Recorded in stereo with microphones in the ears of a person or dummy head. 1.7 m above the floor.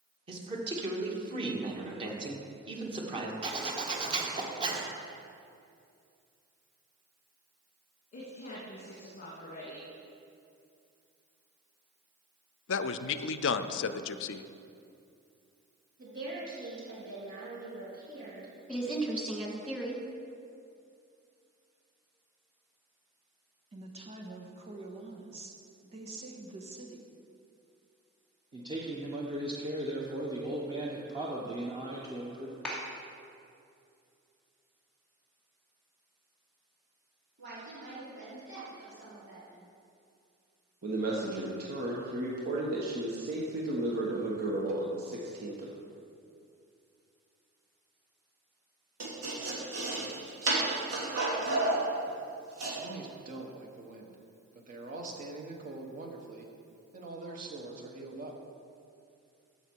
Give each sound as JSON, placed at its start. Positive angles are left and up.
{"t": 0.3, "sound": "a man speaking", "side_deg": -30, "distance_m": 1.6}
{"t": 3.4, "sound": "a zipper", "side_deg": -25, "distance_m": 1.4}
{"t": 8.1, "sound": "a woman speaking", "side_deg": 45, "distance_m": 2.0}
{"t": 12.7, "sound": "a man speaking", "side_deg": 75, "distance_m": 0.5}
{"t": 16.0, "sound": "a woman speaking", "side_deg": -75, "distance_m": 3.5}
{"t": 18.7, "sound": "a woman speaking", "side_deg": -5, "distance_m": 1.7}
{"t": 23.7, "sound": "a woman speaking", "side_deg": -35, "distance_m": 1.2}
{"t": 28.5, "sound": "a man speaking", "side_deg": -25, "distance_m": 1.1}
{"t": 32.6, "sound": "a clap", "side_deg": 5, "distance_m": 2.5}
{"t": 37.4, "sound": "a woman speaking", "side_deg": -70, "distance_m": 4.0}
{"t": 40.8, "sound": "a man speaking", "side_deg": -60, "distance_m": 1.3}
{"t": 44.7, "sound": "a cowbell", "side_deg": -60, "distance_m": 1.1}
{"t": 49.0, "sound": "chopping", "side_deg": -75, "distance_m": 2.5}
{"t": 52.8, "sound": "a man speaking", "side_deg": -50, "distance_m": 1.3}